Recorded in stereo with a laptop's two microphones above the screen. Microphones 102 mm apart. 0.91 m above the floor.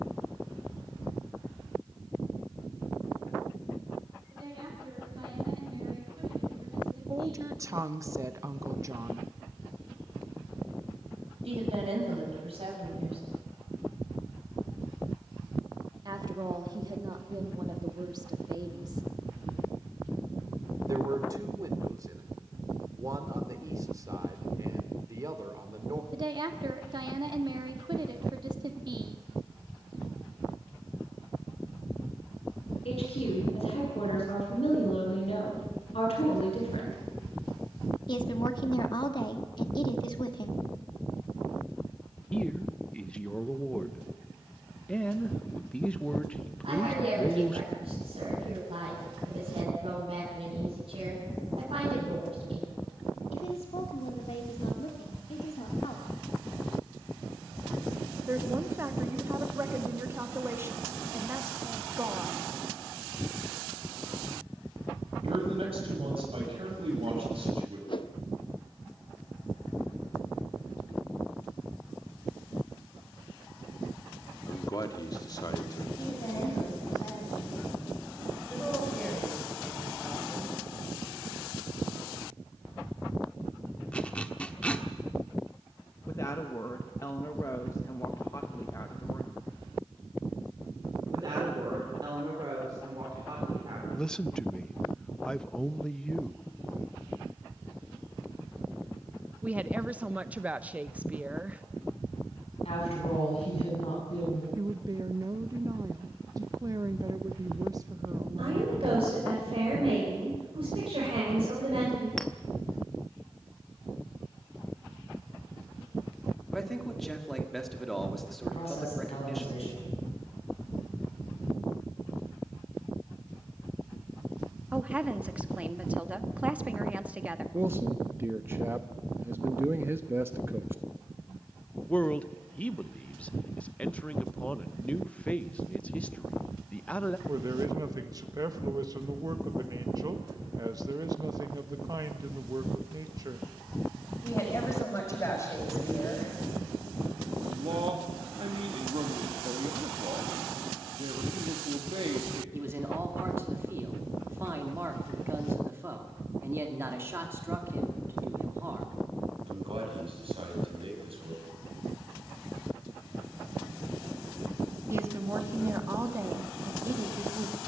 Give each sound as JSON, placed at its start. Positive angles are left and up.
{"t": 4.3, "sound": "a woman speaking", "side_deg": -45, "distance_m": 9.5}
{"t": 7.1, "sound": "a woman speaking", "side_deg": -30, "distance_m": 0.8}
{"t": 11.4, "sound": "a woman speaking", "side_deg": -80, "distance_m": 6.5}
{"t": 16.1, "sound": "a woman speaking", "side_deg": -45, "distance_m": 1.7}
{"t": 20.9, "sound": "a man speaking", "side_deg": -35, "distance_m": 2.5}
{"t": 26.1, "sound": "a woman speaking", "side_deg": -45, "distance_m": 1.6}
{"t": 32.9, "sound": "a woman speaking", "side_deg": 75, "distance_m": 9.5}
{"t": 38.1, "sound": "a woman speaking", "side_deg": 50, "distance_m": 1.4}
{"t": 42.3, "sound": "a man speaking", "side_deg": 10, "distance_m": 0.8}
{"t": 46.6, "sound": "a woman speaking", "side_deg": -65, "distance_m": 8.0}
{"t": 53.3, "sound": "a woman speaking", "side_deg": 75, "distance_m": 1.7}
{"t": 58.3, "sound": "a woman speaking", "side_deg": -25, "distance_m": 1.9}
{"t": 65.2, "sound": "a man speaking", "side_deg": -70, "distance_m": 7.0}
{"t": 67.9, "sound": "a whoosh", "side_deg": 55, "distance_m": 0.6}
{"t": 74.5, "sound": "a man speaking", "side_deg": 40, "distance_m": 2.0}
{"t": 76.0, "sound": "a woman speaking", "side_deg": 40, "distance_m": 5.0}
{"t": 78.5, "sound": "a woman speaking", "side_deg": 5, "distance_m": 4.0}
{"t": 83.9, "sound": "a zipper", "side_deg": 10, "distance_m": 1.4}
{"t": 86.1, "sound": "a woman speaking", "side_deg": 30, "distance_m": 1.0}
{"t": 91.1, "sound": "a woman speaking", "side_deg": -45, "distance_m": 3.5}
{"t": 93.9, "sound": "a man speaking", "side_deg": 5, "distance_m": 0.7}
{"t": 99.4, "sound": "a woman speaking", "side_deg": -15, "distance_m": 0.6}
{"t": 102.7, "sound": "a woman speaking", "side_deg": 85, "distance_m": 9.0}
{"t": 104.5, "sound": "a woman speaking", "side_deg": -40, "distance_m": 0.5}
{"t": 108.4, "sound": "a woman speaking", "side_deg": -70, "distance_m": 4.5}
{"t": 112.2, "sound": "a clink", "side_deg": 5, "distance_m": 0.6}
{"t": 116.5, "sound": "a man speaking", "side_deg": 0, "distance_m": 1.7}
{"t": 118.5, "sound": "a man speaking", "side_deg": 85, "distance_m": 9.0}
{"t": 124.7, "sound": "a woman speaking", "side_deg": -15, "distance_m": 1.4}
{"t": 127.5, "sound": "a man speaking", "side_deg": -25, "distance_m": 0.9}
{"t": 131.9, "sound": "a man speaking", "side_deg": 15, "distance_m": 0.6}
{"t": 137.3, "sound": "a man speaking", "side_deg": -40, "distance_m": 1.2}
{"t": 144.2, "sound": "a woman speaking", "side_deg": 30, "distance_m": 6.0}
{"t": 147.4, "sound": "a man speaking", "side_deg": -60, "distance_m": 1.4}
{"t": 152.5, "sound": "a man speaking", "side_deg": -25, "distance_m": 2.0}
{"t": 159.4, "sound": "a man speaking", "side_deg": -65, "distance_m": 5.5}
{"t": 164.9, "sound": "a woman speaking", "side_deg": -25, "distance_m": 2.0}